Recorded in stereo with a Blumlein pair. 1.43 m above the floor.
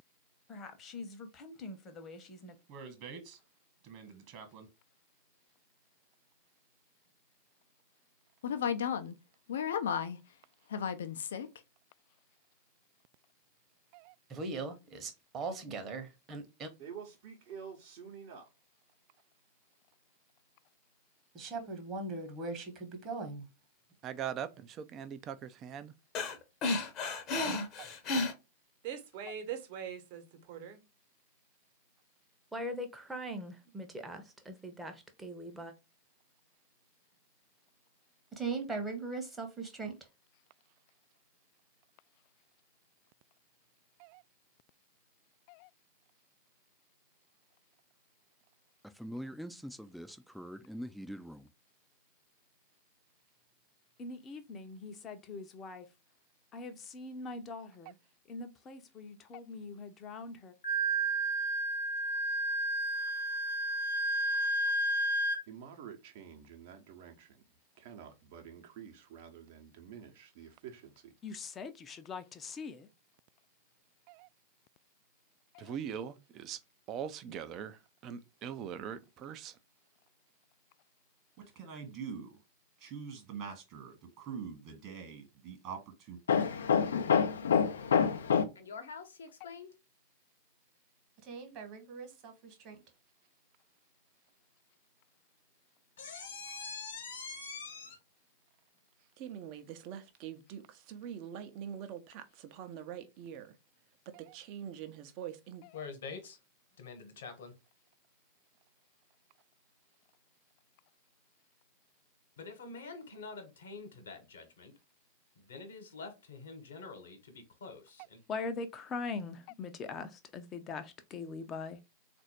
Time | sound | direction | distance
0.5 | a woman speaking | 30° left | 1.0 m
2.7 | a man speaking | 45° right | 1.5 m
8.4 | a woman speaking | 60° left | 0.6 m
14.3 | a man speaking | 30° right | 1.1 m
16.8 | a man speaking | 40° right | 1.0 m
21.4 | a woman speaking | 35° right | 1.2 m
24.0 | a man speaking | 30° right | 0.5 m
26.1 | breathing | 35° left | 0.9 m
28.8 | a woman speaking | 50° right | 1.1 m
32.5 | a woman speaking | 10° right | 0.9 m
38.3 | a woman speaking | 10° right | 1.0 m
48.8 | a man speaking | straight ahead | 0.5 m
54.0 | a woman speaking | 30° left | 0.7 m
60.6 | a flute | 60° left | 0.9 m
65.5 | a man speaking | 50° right | 1.0 m
71.2 | a woman speaking | 20° left | 0.6 m
75.6 | a man speaking | 35° right | 0.6 m
81.4 | a man speaking | 40° right | 1.5 m
86.3 | hammering | 65° left | 0.6 m
88.5 | a woman speaking | 70° left | 1.0 m
91.2 | a woman speaking | 40° right | 1.3 m
96.0 | a squeak | 60° left | 1.2 m
99.2 | a woman speaking | 45° right | 0.7 m
105.7 | a man speaking | 60° left | 1.3 m
112.4 | a man speaking | 65° left | 1.3 m
118.3 | a woman speaking | 30° left | 0.7 m